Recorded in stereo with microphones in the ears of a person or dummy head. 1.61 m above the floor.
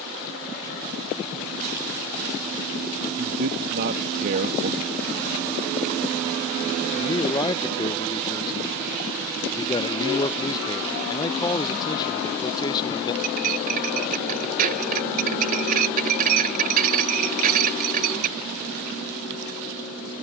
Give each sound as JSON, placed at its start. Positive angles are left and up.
{"t": 3.2, "sound": "a man speaking", "side_deg": -55}
{"t": 7.0, "sound": "a man speaking", "side_deg": 20}
{"t": 13.2, "sound": "cutlery clinking", "side_deg": -45}